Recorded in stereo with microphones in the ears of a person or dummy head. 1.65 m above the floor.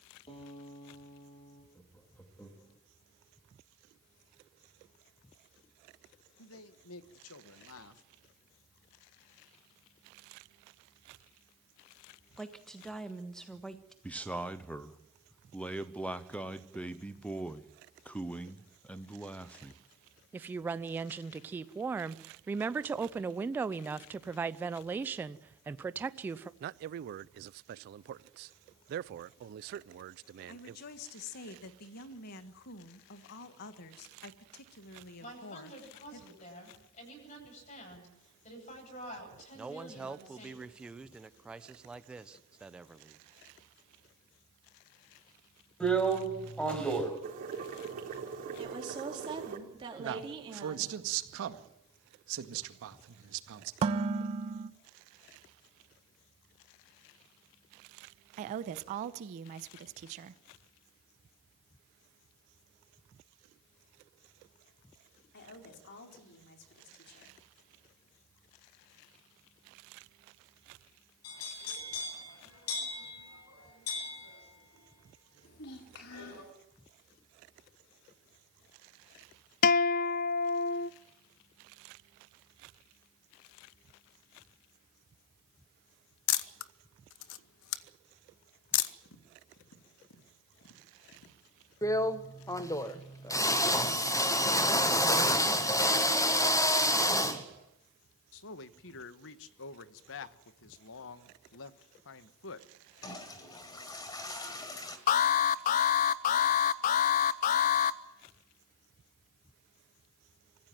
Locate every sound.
0.3 s a guitar: 30° left (ahead or behind), 6 m
1.7 s laughter: 10° left (ahead or behind), 2.5 m
6.4 s a man speaking: 80° left, 1.5 m
12.4 s a woman speaking: centre (ahead or behind), 1.4 m
14.0 s a man speaking: 5° left (ahead or behind), 1.0 m
20.3 s a woman speaking: 10° right (ahead or behind), 0.7 m
26.6 s a man speaking: 55° right (ahead or behind), 0.6 m
30.5 s a woman speaking: 55° left (ahead or behind), 1.3 m
35.2 s a woman speaking: 40° left (ahead or behind), 9 m
39.5 s a man speaking: 5° right (ahead or behind), 0.9 m
45.8 s a drill: 5° left (ahead or behind), 4.5 m
47.2 s boiling: 50° right (ahead or behind), 4 m
48.6 s a woman speaking: 25° right (ahead or behind), 4 m
50.0 s a man speaking: 75° right (ahead or behind), 1.9 m
53.8 s dishes clattering: 35° right (ahead or behind), 0.9 m
58.4 s a woman speaking: 45° right (ahead or behind), 0.9 m
65.3 s a woman speaking: 60° left (ahead or behind), 4 m
71.2 s a bell: 85° left, 8.5 m
75.4 s a child speaking: 55° left (ahead or behind), 1.7 m
79.6 s a guitar: 50° left (ahead or behind), 0.6 m
86.3 s a camera shutter: 75° left (ahead or behind), 1.1 m
89.0 s tapping: 75° left (ahead or behind), 3 m
91.8 s a drill: 15° left (ahead or behind), 1.1 m
98.3 s a man speaking: 60° left (ahead or behind), 1.1 m
103.0 s a toilet flushing: 15° left (ahead or behind), 1.7 m
105.1 s an alarm: 45° left (ahead or behind), 0.7 m